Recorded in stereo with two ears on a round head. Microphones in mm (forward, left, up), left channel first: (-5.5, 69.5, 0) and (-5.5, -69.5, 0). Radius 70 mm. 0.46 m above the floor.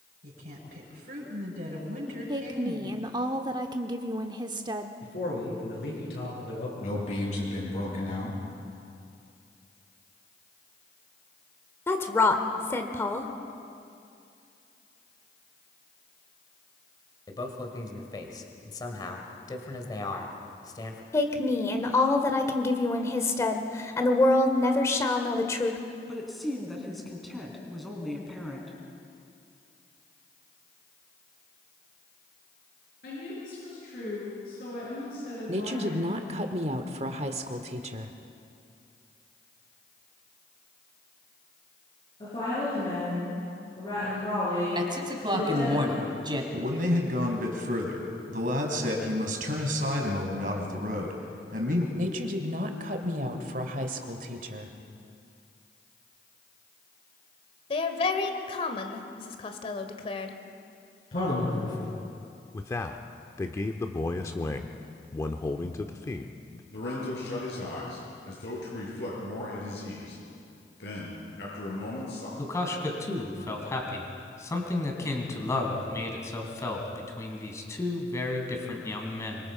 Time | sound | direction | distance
0.2 | a woman speaking | 65° right (ahead or behind) | 6.5 m
2.3 | a woman speaking | 30° right (ahead or behind) | 0.8 m
5.0 | a man speaking | 75° left (ahead or behind) | 8 m
6.8 | a man speaking | 50° left (ahead or behind) | 8 m
11.9 | a woman speaking | 15° left (ahead or behind) | 1.4 m
17.3 | a man speaking | 25° left (ahead or behind) | 2 m
21.1 | a woman speaking | 20° left (ahead or behind) | 1.7 m
26.1 | a woman speaking | centre (ahead or behind) | 4 m
33.0 | a woman speaking | 60° left (ahead or behind) | 8.5 m
35.5 | a woman speaking | 40° right (ahead or behind) | 1.2 m
42.2 | a woman speaking | 25° left (ahead or behind) | 9 m
44.8 | a man speaking | 30° right (ahead or behind) | 3 m
46.5 | a man speaking | 55° right (ahead or behind) | 3.5 m
52.0 | a woman speaking | 55° right (ahead or behind) | 1.9 m
57.7 | a woman speaking | 40° left (ahead or behind) | 1.8 m
61.1 | a man speaking | 55° left (ahead or behind) | 7 m
62.5 | a man speaking | 20° left (ahead or behind) | 0.8 m
66.7 | a man speaking | 80° left | 6.5 m
72.4 | a man speaking | 20° left (ahead or behind) | 3 m